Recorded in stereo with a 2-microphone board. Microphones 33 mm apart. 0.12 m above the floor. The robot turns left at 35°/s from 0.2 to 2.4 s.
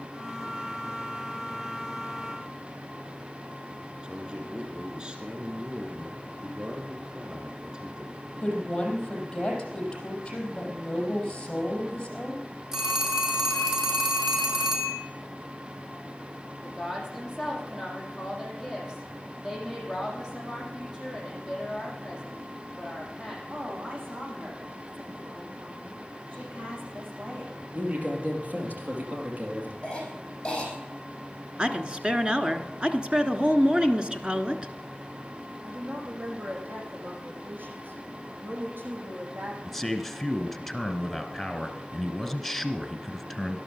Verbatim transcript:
Could one forget the tortured but noble soul of his own? The gods themselves cannot recall their gifts. They may rob us of our future and embitter our present, but our past. Oh, I saw her, said the old woman. She passed this way. You regard them first for the oracle. I can spare an hour. I can spare the whole morning, Mister Powlett. I do not remember a death among the patients. Only two who attacked. It saved fuel to turn without power, and he wasn't sure he could have turned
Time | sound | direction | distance
4.0 | a man speaking | 30° right (ahead or behind) | 4 m
8.4 | a woman speaking | 25° left (ahead or behind) | 4.5 m
12.7 | a phone ringing | 15° right (ahead or behind) | 3.5 m
16.6 | a woman speaking | 15° right (ahead or behind) | 5 m
23.5 | a woman speaking | 80° right | 9 m
27.8 | a man speaking | 45° right (ahead or behind) | 4 m
29.8 | a cough | 25° left (ahead or behind) | 5.5 m
31.6 | a woman speaking | 30° right (ahead or behind) | 1.2 m
35.6 | a woman speaking | 70° right (ahead or behind) | 5 m
39.6 | a man speaking | centre (ahead or behind) | 1.2 m